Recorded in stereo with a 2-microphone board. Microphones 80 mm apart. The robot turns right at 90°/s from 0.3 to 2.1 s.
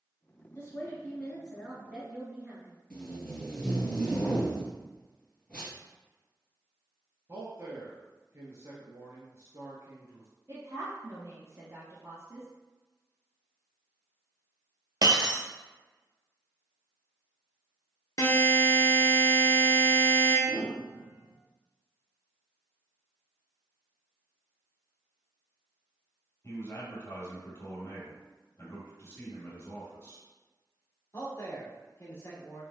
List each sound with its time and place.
0.6 s a woman speaking: 90° left, 1.2 m; by 2.8 s 130° right, 1.2 m
2.9 s tape being pulled: 15° left (ahead or behind), 1.8 m
7.3 s a man speaking: 35° right (ahead or behind), 1.7 m
10.5 s a woman speaking: 40° right (ahead or behind), 1.7 m
15.0 s breaking glass: 60° right (ahead or behind), 0.5 m
18.2 s a buzzer: 45° left (ahead or behind), 0.7 m
20.5 s a piano: 35° right (ahead or behind), 1.7 m
26.4 s a man speaking: 35° left (ahead or behind), 1.8 m
31.1 s a man speaking: 40° left (ahead or behind), 1.5 m